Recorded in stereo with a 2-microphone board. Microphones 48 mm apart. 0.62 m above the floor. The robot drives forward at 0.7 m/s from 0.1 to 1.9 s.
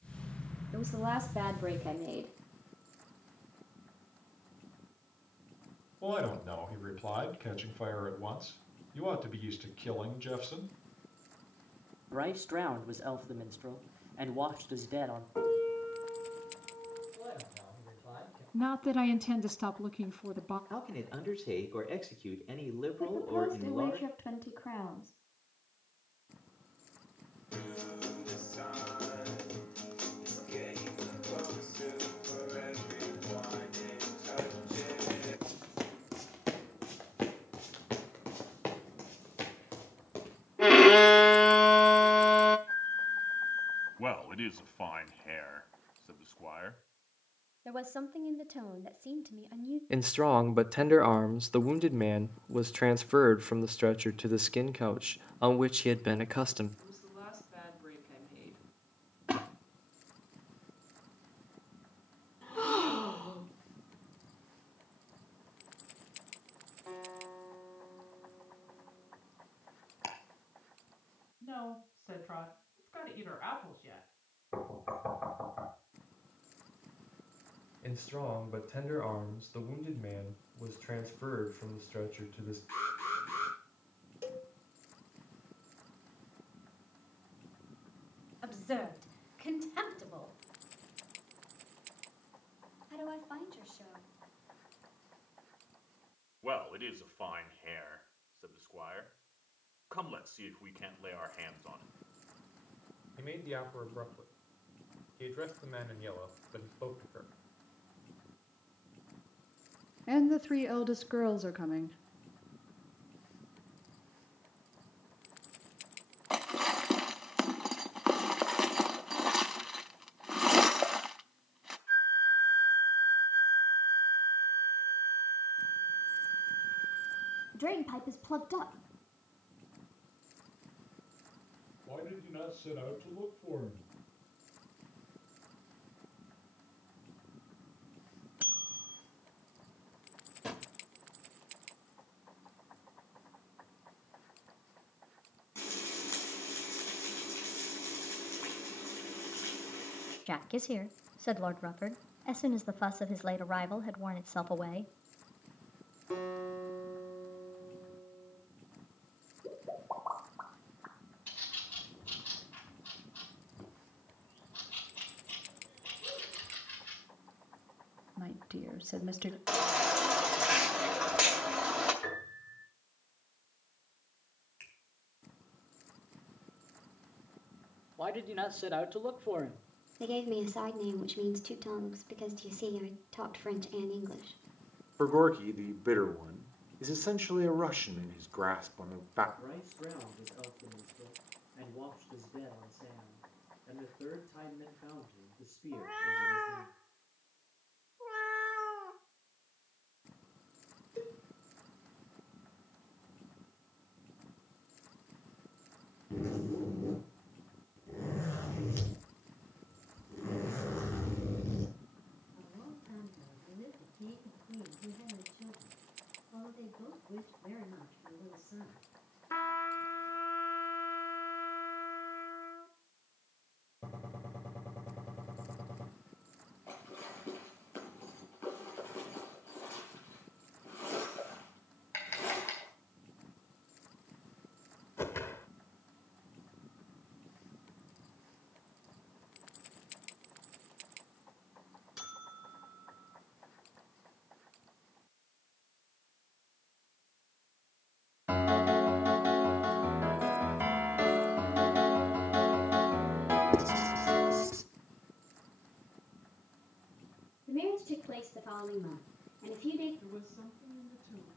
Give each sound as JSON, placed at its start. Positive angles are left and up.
{"t": 0.7, "sound": "a woman speaking", "side_deg": -45, "distance_m": 0.9}
{"t": 6.0, "sound": "a man speaking", "side_deg": 20, "distance_m": 3.0}
{"t": 12.1, "sound": "a man speaking", "side_deg": -60, "distance_m": 1.4}
{"t": 15.3, "sound": "a piano", "side_deg": 70, "distance_m": 6.0}
{"t": 17.1, "sound": "a man speaking", "side_deg": 35, "distance_m": 8.5}
{"t": 18.5, "sound": "a woman speaking", "side_deg": -20, "distance_m": 0.7}
{"t": 20.7, "sound": "a man speaking", "side_deg": 5, "distance_m": 1.6}
{"t": 23.0, "sound": "a woman speaking", "side_deg": 50, "distance_m": 1.4}
{"t": 27.5, "sound": "a guitar", "side_deg": 25, "distance_m": 0.8}
{"t": 34.4, "sound": "footsteps", "side_deg": -65, "distance_m": 1.9}
{"t": 40.6, "sound": "a violin", "side_deg": 10, "distance_m": 0.8}
{"t": 42.7, "sound": "a flute", "side_deg": 50, "distance_m": 2.0}
{"t": 44.0, "sound": "a man speaking", "side_deg": 20, "distance_m": 0.8}
{"t": 47.6, "sound": "a woman speaking", "side_deg": -50, "distance_m": 1.0}
{"t": 49.9, "sound": "a man speaking", "side_deg": -20, "distance_m": 0.6}
{"t": 56.8, "sound": "a woman speaking", "side_deg": 20, "distance_m": 6.0}
{"t": 59.3, "sound": "a splash", "side_deg": -25, "distance_m": 5.0}
{"t": 62.4, "sound": "a gasp", "side_deg": 30, "distance_m": 1.9}
{"t": 66.9, "sound": "a guitar", "side_deg": -5, "distance_m": 4.0}
{"t": 70.0, "sound": "ticking", "side_deg": 75, "distance_m": 2.5}
{"t": 71.4, "sound": "a woman speaking", "side_deg": 45, "distance_m": 4.0}
{"t": 74.5, "sound": "knocking", "side_deg": 20, "distance_m": 6.5}
{"t": 77.8, "sound": "a man speaking", "side_deg": 35, "distance_m": 3.5}
{"t": 82.7, "sound": "an alarm", "side_deg": 50, "distance_m": 7.5}
{"t": 84.2, "sound": "a cowbell", "side_deg": -55, "distance_m": 1.1}
{"t": 88.4, "sound": "a woman speaking", "side_deg": 10, "distance_m": 3.0}
{"t": 92.9, "sound": "a woman speaking", "side_deg": 0, "distance_m": 4.0}
{"t": 96.4, "sound": "a man speaking", "side_deg": -40, "distance_m": 1.9}
{"t": 103.2, "sound": "a man speaking", "side_deg": 30, "distance_m": 3.0}
{"t": 110.1, "sound": "a woman speaking", "side_deg": 0, "distance_m": 0.7}
{"t": 116.3, "sound": "dishes clattering", "side_deg": -10, "distance_m": 0.6}
{"t": 121.9, "sound": "a flute", "side_deg": 40, "distance_m": 6.0}
{"t": 127.5, "sound": "a woman speaking", "side_deg": 55, "distance_m": 1.1}
{"t": 131.9, "sound": "a man speaking", "side_deg": 40, "distance_m": 10.0}
{"t": 138.4, "sound": "a bell", "side_deg": -35, "distance_m": 1.2}
{"t": 140.4, "sound": "a drawer", "side_deg": -15, "distance_m": 1.6}
{"t": 145.6, "sound": "frying", "side_deg": 55, "distance_m": 7.0}
{"t": 150.3, "sound": "a woman speaking", "side_deg": 25, "distance_m": 0.6}
{"t": 156.1, "sound": "a guitar", "side_deg": 10, "distance_m": 6.0}
{"t": 159.4, "sound": "a pop", "side_deg": -10, "distance_m": 3.5}
{"t": 161.3, "sound": "a bird", "side_deg": 35, "distance_m": 5.5}
{"t": 168.2, "sound": "a woman speaking", "side_deg": -50, "distance_m": 1.4}
{"t": 169.5, "sound": "a baby crying", "side_deg": -15, "distance_m": 2.5}
{"t": 172.0, "sound": "a piano", "side_deg": 40, "distance_m": 7.5}
{"t": 174.6, "sound": "a finger snap", "side_deg": 40, "distance_m": 5.0}
{"t": 178.0, "sound": "a man speaking", "side_deg": -30, "distance_m": 1.4}
{"t": 180.0, "sound": "a woman speaking", "side_deg": -20, "distance_m": 2.0}
{"t": 185.0, "sound": "a man speaking", "side_deg": -45, "distance_m": 1.3}
{"t": 189.4, "sound": "a man speaking", "side_deg": 70, "distance_m": 9.5}
{"t": 195.7, "sound": "a cat meowing", "side_deg": -20, "distance_m": 0.8}
{"t": 201.0, "sound": "a cowbell", "side_deg": 35, "distance_m": 2.5}
{"t": 206.1, "sound": "a zipper", "side_deg": 55, "distance_m": 7.0}
{"t": 212.3, "sound": "a woman speaking", "side_deg": 50, "distance_m": 9.0}
{"t": 219.3, "sound": "a trumpet", "side_deg": 70, "distance_m": 1.4}
{"t": 223.8, "sound": "a gunshot", "side_deg": 35, "distance_m": 8.5}
{"t": 226.7, "sound": "dishes clattering", "side_deg": 50, "distance_m": 7.5}
{"t": 231.9, "sound": "tapping", "side_deg": 55, "distance_m": 3.5}
{"t": 235.0, "sound": "a whoosh", "side_deg": 60, "distance_m": 0.5}
{"t": 242.0, "sound": "a buzzer", "side_deg": -5, "distance_m": 4.0}
{"t": 248.3, "sound": "a piano", "side_deg": -45, "distance_m": 1.8}
{"t": 253.5, "sound": "writing", "side_deg": -65, "distance_m": 0.7}
{"t": 257.5, "sound": "a woman speaking", "side_deg": 70, "distance_m": 9.0}
{"t": 260.0, "sound": "a woman speaking", "side_deg": 50, "distance_m": 8.0}